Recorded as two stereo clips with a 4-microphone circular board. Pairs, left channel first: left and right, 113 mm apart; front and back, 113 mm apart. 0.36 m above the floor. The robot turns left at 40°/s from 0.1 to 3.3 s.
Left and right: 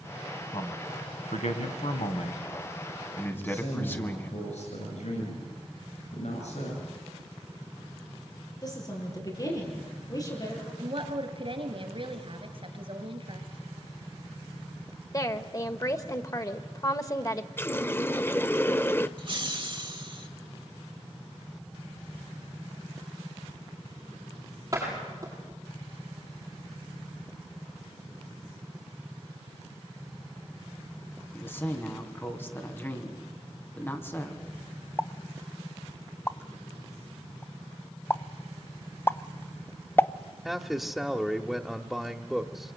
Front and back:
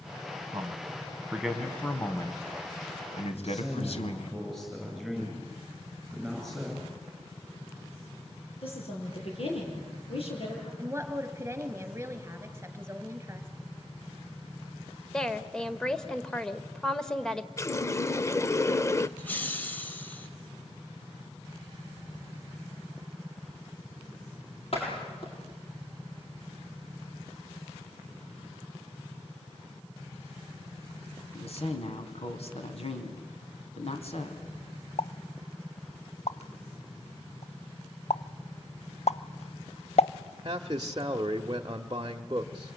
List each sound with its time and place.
0.5 s a man speaking: 130° left, 2 m; by 4.3 s 20° left, 2 m
3.3 s a man speaking: 90° left, 6.5 m
8.6 s a woman speaking: 35° left, 8 m
10.8 s a woman speaking: 115° right, 2.5 m
15.1 s a woman speaking: 80° left, 1.1 m
17.6 s a running tap: 35° left, 0.6 m
19.2 s laughter: 70° right, 2 m
24.7 s a door slam: 30° right, 9 m
31.3 s a man speaking: 20° left, 2.5 m
35.0 s a pop: 20° left, 0.5 m
40.5 s a man speaking: straight behind, 0.9 m